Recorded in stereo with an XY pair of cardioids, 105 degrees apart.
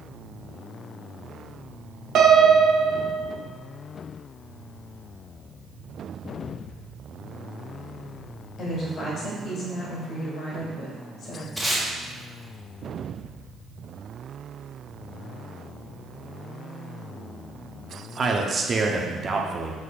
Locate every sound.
2.1 s a piano: 65° right, 0.6 m
8.6 s a woman speaking: 65° left, 1.6 m
11.6 s tape being pulled: 15° left, 1.8 m
18.2 s a man speaking: 35° right, 0.6 m